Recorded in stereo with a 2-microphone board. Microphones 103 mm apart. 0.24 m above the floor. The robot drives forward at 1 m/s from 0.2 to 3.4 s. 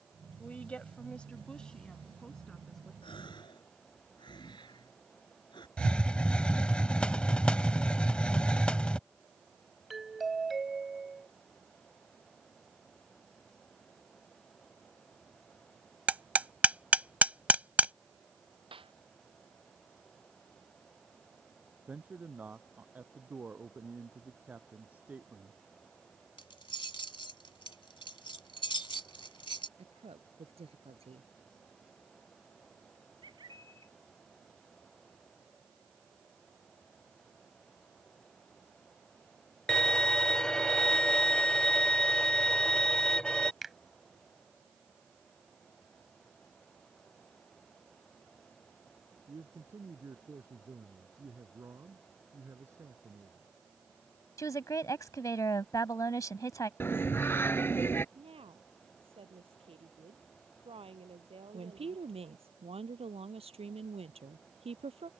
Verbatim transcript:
What do you get from Mister Bushy at the post office with him? Ventured a knock at the door opening into the captain's stateroom. I croak with difficulty. You have continued your course of journey. You have robbed, you have assassinated. She was a great excavator of Babylonish and Hittite. Now, said Miss Katie Good, drawing an azalea. When Peter Mink wandered along a stream in winter, he preferred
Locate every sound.
0.4 s a woman speaking: 10° left (ahead or behind); by 2.9 s 5° left (ahead or behind)
3.0 s a gasp: 55° left (ahead or behind); by 5.7 s 50° left (ahead or behind)
5.8 s a hiss: 10° left (ahead or behind)
9.9 s a doorbell: centre (ahead or behind)
16.1 s hammering: 15° right (ahead or behind)
18.7 s a snare drum: 60° right (ahead or behind)
21.9 s a man speaking: 15° right (ahead or behind)
26.4 s keys jangling: 55° left (ahead or behind)
29.8 s a woman speaking: 75° right (ahead or behind)
33.2 s a bird: 50° right (ahead or behind)
39.7 s a violin: 5° left (ahead or behind)
43.6 s a finger snap: centre (ahead or behind)
49.3 s a man speaking: 30° right (ahead or behind)
54.4 s a woman speaking: 35° left (ahead or behind)
56.8 s singing: 20° left (ahead or behind)
58.1 s a woman speaking: 70° right (ahead or behind)
61.5 s a woman speaking: 75° right (ahead or behind)